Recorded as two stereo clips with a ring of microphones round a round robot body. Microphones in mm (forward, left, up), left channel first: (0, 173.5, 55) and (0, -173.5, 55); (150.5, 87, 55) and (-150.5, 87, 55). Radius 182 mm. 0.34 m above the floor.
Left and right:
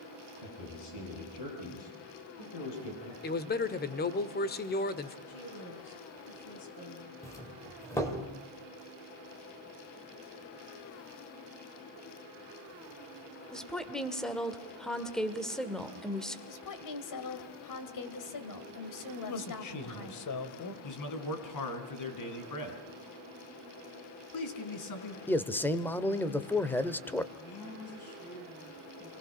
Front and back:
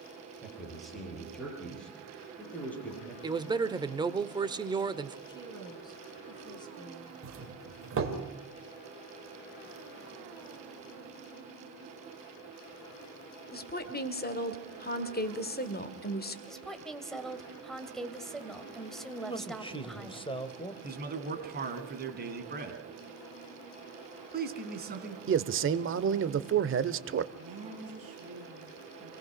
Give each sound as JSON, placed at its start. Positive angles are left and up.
{"t": 0.4, "sound": "a man speaking", "azimuth_deg": 90, "distance_m": 9.0}
{"t": 3.2, "sound": "a man speaking", "azimuth_deg": 115, "distance_m": 1.1}
{"t": 5.3, "sound": "a woman speaking", "azimuth_deg": 75, "distance_m": 5.5}
{"t": 7.2, "sound": "a doorbell", "azimuth_deg": 170, "distance_m": 2.5}
{"t": 13.5, "sound": "a woman speaking", "azimuth_deg": 5, "distance_m": 1.5}
{"t": 16.5, "sound": "a woman speaking", "azimuth_deg": 90, "distance_m": 2.0}
{"t": 19.2, "sound": "a man speaking", "azimuth_deg": 70, "distance_m": 1.8}
{"t": 20.8, "sound": "a man speaking", "azimuth_deg": 125, "distance_m": 3.5}
{"t": 25.3, "sound": "a man speaking", "azimuth_deg": 170, "distance_m": 1.0}
{"t": 27.3, "sound": "a woman speaking", "azimuth_deg": 140, "distance_m": 7.5}